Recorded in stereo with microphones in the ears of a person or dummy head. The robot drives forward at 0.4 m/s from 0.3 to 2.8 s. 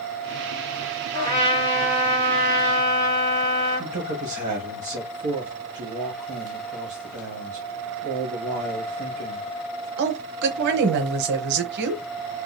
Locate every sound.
1.1 s a trumpet: 25° left (ahead or behind), 2 m; by 3.9 s 20° left (ahead or behind), 2.5 m
3.8 s a man speaking: 35° right (ahead or behind), 1.6 m
10.0 s a woman speaking: 60° right (ahead or behind), 1.0 m